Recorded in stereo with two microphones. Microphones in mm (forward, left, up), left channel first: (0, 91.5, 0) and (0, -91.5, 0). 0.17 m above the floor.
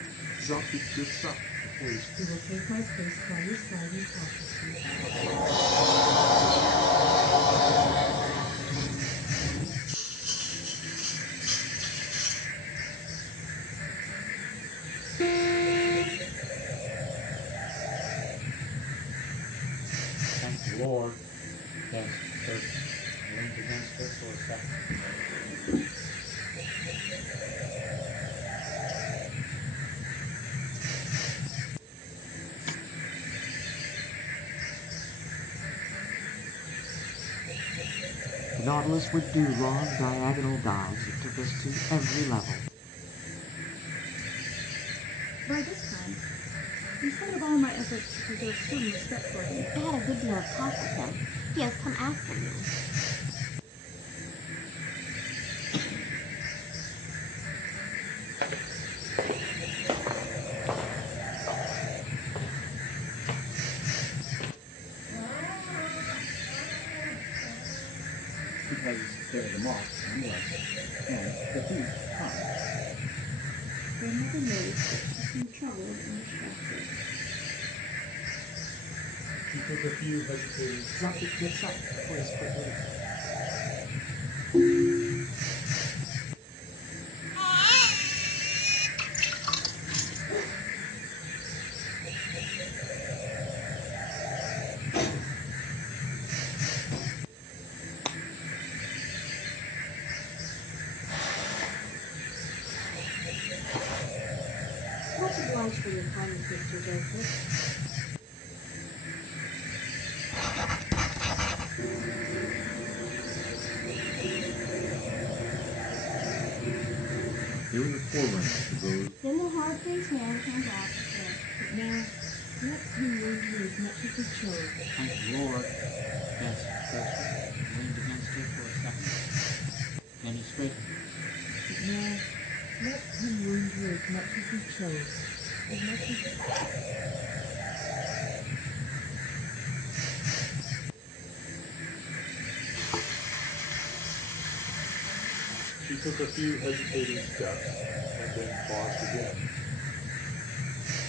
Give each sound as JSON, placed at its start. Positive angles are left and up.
{"t": 0.4, "sound": "a man speaking", "side_deg": 30, "distance_m": 1.7}
{"t": 2.2, "sound": "a woman speaking", "side_deg": 35, "distance_m": 2.0}
{"t": 4.8, "sound": "a sliding door", "side_deg": 75, "distance_m": 3.5}
{"t": 9.9, "sound": "cutlery clinking", "side_deg": -5, "distance_m": 1.0}
{"t": 15.2, "sound": "an alarm", "side_deg": 65, "distance_m": 3.0}
{"t": 20.4, "sound": "a man speaking", "side_deg": 60, "distance_m": 6.5}
{"t": 24.9, "sound": "a drawer", "side_deg": 60, "distance_m": 5.5}
{"t": 32.7, "sound": "tapping", "side_deg": 50, "distance_m": 1.0}
{"t": 38.6, "sound": "a man speaking", "side_deg": 20, "distance_m": 1.1}
{"t": 45.5, "sound": "a woman speaking", "side_deg": 20, "distance_m": 2.0}
{"t": 49.8, "sound": "a woman speaking", "side_deg": 0, "distance_m": 1.0}
{"t": 55.7, "sound": "an explosion", "side_deg": 75, "distance_m": 1.2}
{"t": 58.4, "sound": "footsteps", "side_deg": -65, "distance_m": 1.2}
{"t": 65.1, "sound": "crying", "side_deg": 35, "distance_m": 2.5}
{"t": 68.7, "sound": "a man speaking", "side_deg": 65, "distance_m": 3.0}
{"t": 74.0, "sound": "a woman speaking", "side_deg": -45, "distance_m": 2.5}
{"t": 79.5, "sound": "a man speaking", "side_deg": 55, "distance_m": 3.5}
{"t": 81.0, "sound": "a man speaking", "side_deg": 30, "distance_m": 1.5}
{"t": 84.5, "sound": "a ringtone", "side_deg": -5, "distance_m": 1.6}
{"t": 87.4, "sound": "a baby crying", "side_deg": 35, "distance_m": 1.4}
{"t": 89.0, "sound": "dripping", "side_deg": 25, "distance_m": 4.5}
{"t": 90.3, "sound": "a sneeze", "side_deg": 75, "distance_m": 5.5}
{"t": 94.9, "sound": "cutlery clinking", "side_deg": 65, "distance_m": 2.5}
{"t": 98.0, "sound": "breaking glass", "side_deg": 5, "distance_m": 1.3}
{"t": 101.1, "sound": "a whoosh", "side_deg": 80, "distance_m": 4.0}
{"t": 105.2, "sound": "a woman speaking", "side_deg": 70, "distance_m": 6.0}
{"t": 110.3, "sound": "writing", "side_deg": 5, "distance_m": 1.0}
{"t": 111.8, "sound": "a bird", "side_deg": 85, "distance_m": 4.5}
{"t": 117.7, "sound": "a man speaking", "side_deg": 15, "distance_m": 2.5}
{"t": 119.2, "sound": "a woman speaking", "side_deg": 35, "distance_m": 1.8}
{"t": 121.6, "sound": "a woman speaking", "side_deg": 35, "distance_m": 2.5}
{"t": 125.0, "sound": "a man speaking", "side_deg": 30, "distance_m": 1.5}
{"t": 131.7, "sound": "a woman speaking", "side_deg": 25, "distance_m": 3.0}
{"t": 136.4, "sound": "a zipper", "side_deg": 45, "distance_m": 4.0}
{"t": 142.8, "sound": "frying", "side_deg": 15, "distance_m": 1.1}
{"t": 145.8, "sound": "a man speaking", "side_deg": 15, "distance_m": 3.5}